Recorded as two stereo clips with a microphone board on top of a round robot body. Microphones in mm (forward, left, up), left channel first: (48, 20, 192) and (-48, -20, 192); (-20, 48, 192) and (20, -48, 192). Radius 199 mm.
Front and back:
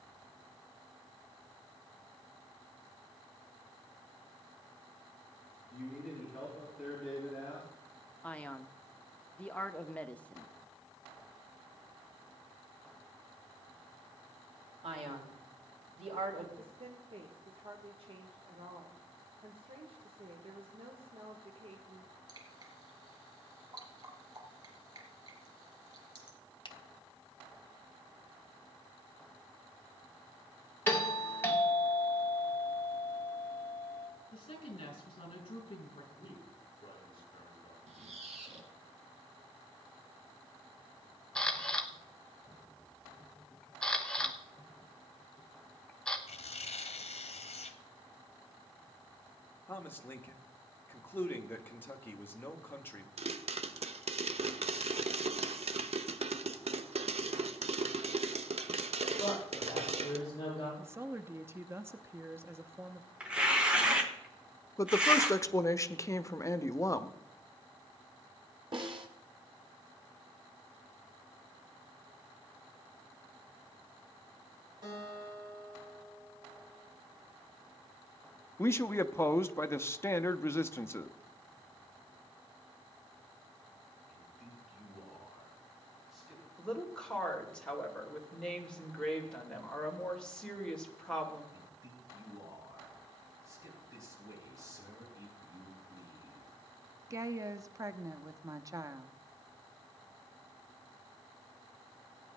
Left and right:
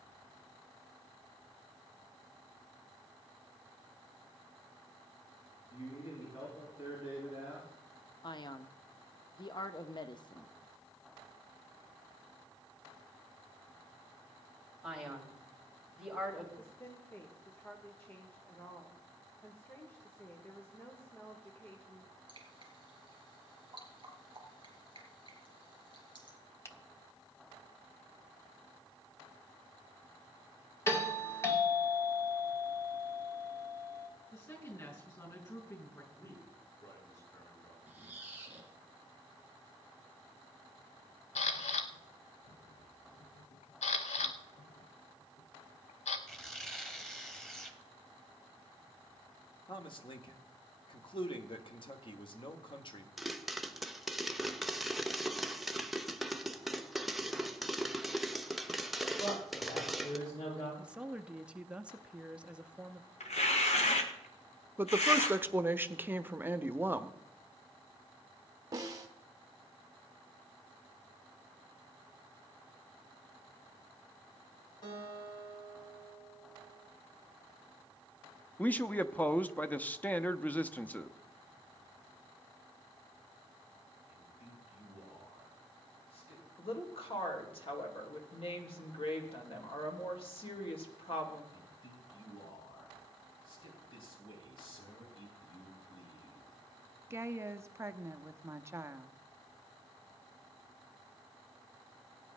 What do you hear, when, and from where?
5.7 s a man speaking: 115° left, 5 m; by 7.7 s 100° left, 4.5 m
8.2 s a man speaking: 95° left, 1.0 m
14.8 s a man speaking: 150° right, 3 m
16.6 s a woman speaking: straight behind, 1.6 m
22.3 s dripping: 110° right, 3.5 m
26.6 s a finger snap: 55° left, 1.4 m
30.9 s a doorbell: 70° left, 2 m
34.3 s a woman speaking: 55° left, 5 m
36.1 s a man speaking: 60° left, 8.5 m
37.9 s a squeak: 140° right, 1.8 m
41.4 s a camera shutter: 105° left, 0.6 m
46.3 s tearing paper: 25° left, 1.1 m
49.7 s a man speaking: 90° left, 1.7 m
53.2 s a pop: 155° right, 0.9 m
59.2 s a man speaking: 80° left, 8.5 m
60.8 s a woman speaking: 135° right, 1.0 m
63.2 s tearing paper: 120° left, 1.3 m
64.8 s a woman speaking: 10° right, 0.9 m
68.7 s a snare drum: 120° right, 1.7 m
74.8 s a guitar: 155° left, 4.5 m
78.6 s a man speaking: 55° left, 0.8 m
84.1 s a man speaking: 115° left, 7 m
86.6 s a woman speaking: 105° left, 2.5 m
91.5 s a man speaking: 140° left, 4.5 m
97.1 s a woman speaking: 120° right, 0.9 m